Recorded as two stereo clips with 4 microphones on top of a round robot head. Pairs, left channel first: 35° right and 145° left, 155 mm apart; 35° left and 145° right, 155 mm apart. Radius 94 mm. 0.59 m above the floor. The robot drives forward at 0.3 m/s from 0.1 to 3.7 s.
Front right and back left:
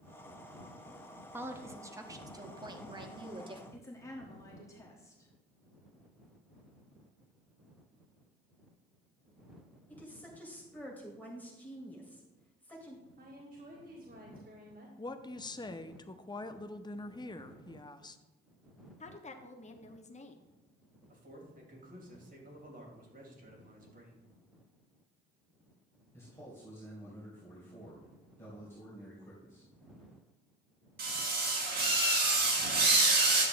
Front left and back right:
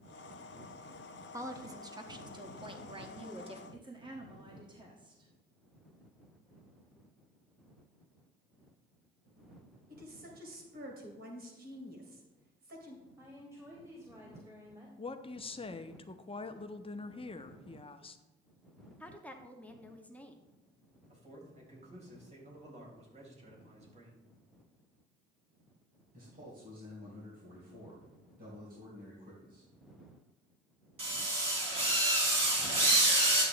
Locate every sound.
1.3 s a woman speaking: 170° right, 1.1 m; by 3.6 s 175° right, 1.4 m
3.7 s a woman speaking: 100° right, 1.4 m
9.9 s a woman speaking: 115° right, 2.5 m
13.2 s a woman speaking: 145° left, 2 m
15.0 s a woman speaking: 10° left, 0.7 m
19.0 s a woman speaking: 40° right, 1.0 m
21.1 s a man speaking: 175° left, 3.5 m
26.1 s a man speaking: 110° right, 3 m
31.0 s a drill: 165° left, 3.5 m